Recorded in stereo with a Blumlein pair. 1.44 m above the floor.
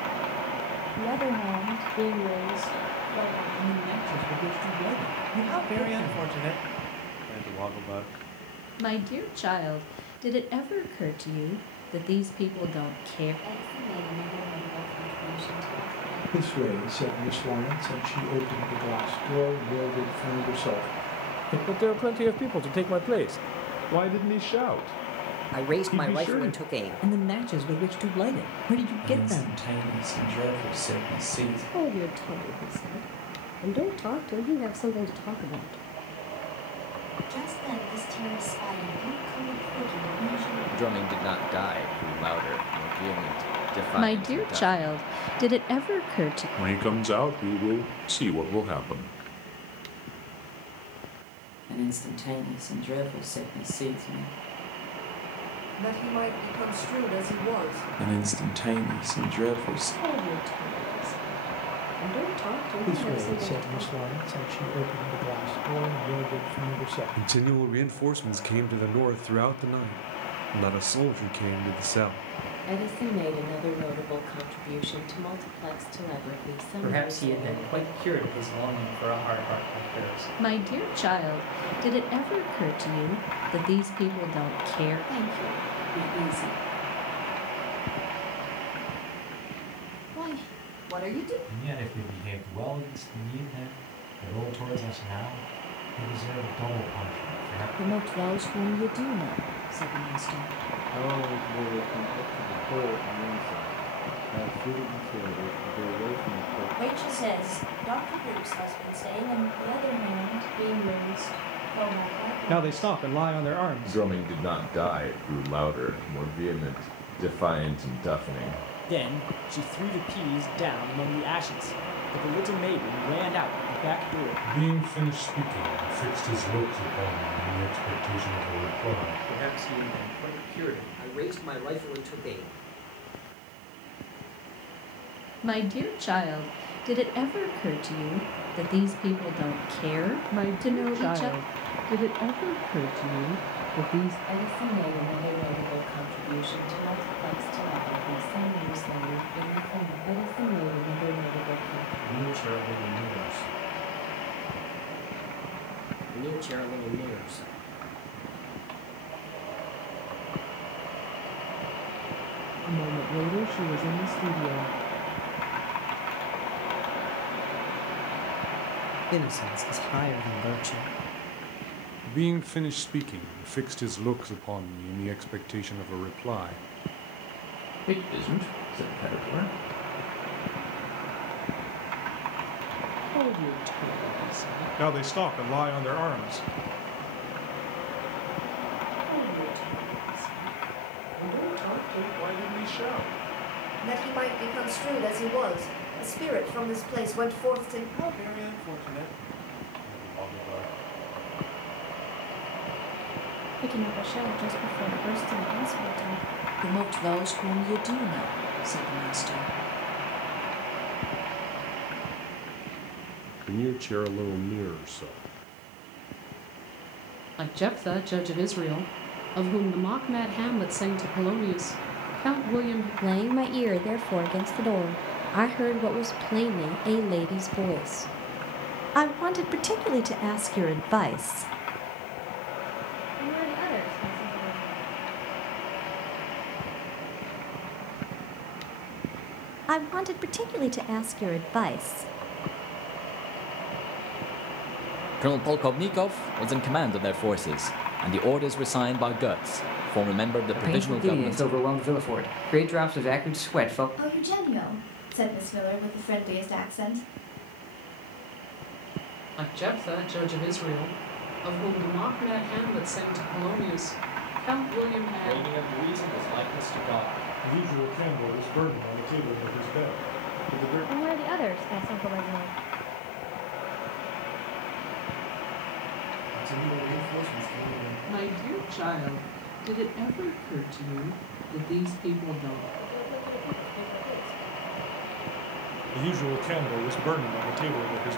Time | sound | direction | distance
1.0 | a woman speaking | 10° right | 1.3 m
3.6 | a man speaking | 50° right | 2 m
5.5 | a man speaking | 25° right | 1.4 m
8.8 | a woman speaking | 45° left | 1.3 m
13.4 | a woman speaking | 15° right | 4.5 m
16.3 | a man speaking | 30° left | 2.5 m
21.7 | a man speaking | straight ahead | 0.6 m
23.9 | a man speaking | 50° left | 0.5 m
25.5 | a man speaking | 10° right | 0.9 m
27.0 | a man speaking | 40° left | 1.2 m
29.0 | a man speaking | 15° right | 4 m
31.7 | a woman speaking | 30° left | 0.8 m
37.3 | a woman speaking | 15° right | 4.5 m
40.7 | a man speaking | 25° left | 1.1 m
44.0 | a woman speaking | 15° left | 0.6 m
46.6 | a man speaking | 10° left | 1.1 m
51.7 | a man speaking | 40° left | 2.5 m
55.8 | a woman speaking | 60° right | 1.9 m
58.0 | a man speaking | 15° right | 1.5 m
60.0 | a woman speaking | 20° right | 2.5 m
62.9 | a man speaking | 5° left | 1.4 m
67.2 | a man speaking | 60° right | 0.6 m
72.7 | a woman speaking | 35° left | 2 m
76.8 | a man speaking | 50° right | 2 m
80.4 | a woman speaking | 45° left | 1.3 m
85.1 | a woman speaking | 10° right | 4 m
90.2 | a woman speaking | 15° right | 2.5 m
91.5 | a man speaking | 15° right | 4.5 m
97.8 | a woman speaking | 10° left | 0.8 m
100.8 | a man speaking | 20° left | 1.1 m
106.8 | a woman speaking | 10° right | 4 m
109.6 | a woman speaking | 60° right | 1.6 m
112.5 | a man speaking | 40° right | 0.6 m
113.8 | a man speaking | straight ahead | 1.3 m
118.9 | a man speaking | 40° left | 1.1 m
124.4 | a man speaking | 20° right | 4.5 m
129.3 | a man speaking | 55° right | 1.7 m
131.0 | a man speaking | 15° left | 3 m
135.4 | a woman speaking | 10° left | 1.7 m
140.3 | a woman speaking | 30° right | 0.5 m
144.3 | a woman speaking | 30° left | 3 m
150.1 | a woman speaking | 55° left | 0.9 m
152.0 | a man speaking | 55° left | 3.5 m
156.1 | a man speaking | 5° right | 2 m
162.7 | a woman speaking | 10° right | 0.6 m
169.1 | a man speaking | 50° left | 0.9 m
172.1 | a man speaking | 30° right | 0.7 m
177.9 | a man speaking | 45° left | 1.3 m
183.1 | a woman speaking | 60° right | 0.7 m
184.8 | a man speaking | 30° left | 1.2 m
189.1 | a woman speaking | 70° right | 1.6 m
192.2 | a man speaking | 20° right | 2.5 m
193.8 | a woman speaking | 5° left | 3.5 m
197.9 | a man speaking | 10° left | 3 m
203.6 | a woman speaking | 10° right | 2.5 m
206.6 | a woman speaking | 5° left | 2 m
213.5 | a man speaking | 25° right | 0.6 m
217.4 | a woman speaking | 20° right | 1.2 m
223.0 | a woman speaking | 5° right | 1.0 m
228.9 | a woman speaking | 5° right | 1.2 m
233.2 | a woman speaking | 55° left | 1.2 m
239.7 | a woman speaking | 15° right | 0.7 m
245.2 | a man speaking | 10° left | 0.8 m
250.6 | a man speaking | 10° left | 1.7 m
254.0 | a woman speaking | 70° left | 2.5 m
259.4 | a woman speaking | 5° right | 3.5 m
265.2 | a man speaking | 55° right | 2.5 m
267.4 | a man speaking | 65° left | 1.0 m
270.9 | a woman speaking | 35° left | 0.6 m
276.3 | a man speaking | 60° right | 2.5 m
278.1 | a woman speaking | 15° right | 4.5 m
282.8 | a man speaking | 65° left | 1.0 m
285.9 | a man speaking | 20° right | 1.2 m